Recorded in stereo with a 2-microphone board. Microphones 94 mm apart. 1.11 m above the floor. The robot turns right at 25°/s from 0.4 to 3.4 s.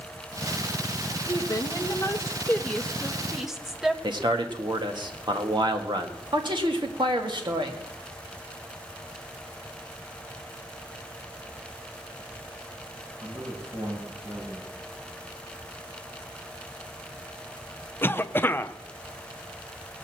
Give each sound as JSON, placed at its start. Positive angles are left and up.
{"t": 1.3, "sound": "a woman speaking", "azimuth_deg": 130, "distance_m": 1.2}
{"t": 4.0, "sound": "a man speaking", "side_deg": -55, "distance_m": 1.8}
{"t": 6.3, "sound": "a woman speaking", "side_deg": -55, "distance_m": 2.0}
{"t": 13.2, "sound": "a man speaking", "side_deg": -55, "distance_m": 7.5}
{"t": 18.0, "sound": "a cough", "side_deg": 25, "distance_m": 0.7}